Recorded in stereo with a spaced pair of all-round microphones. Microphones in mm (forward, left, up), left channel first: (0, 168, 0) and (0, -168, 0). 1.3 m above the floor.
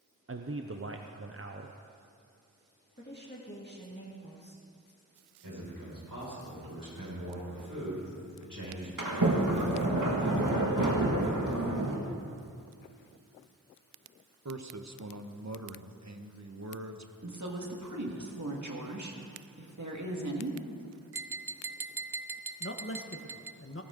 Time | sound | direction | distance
0.3 | a man speaking | 40° right (ahead or behind) | 0.6 m
3.0 | a woman speaking | 30° left (ahead or behind) | 2.0 m
5.4 | a man speaking | 70° right (ahead or behind) | 5.5 m
9.0 | a sliding door | 60° right (ahead or behind) | 1.9 m
14.4 | a man speaking | 50° right (ahead or behind) | 0.8 m
17.2 | a woman speaking | 55° right (ahead or behind) | 1.8 m
21.1 | tapping | 40° right (ahead or behind) | 0.5 m
22.6 | a man speaking | 40° left (ahead or behind) | 0.9 m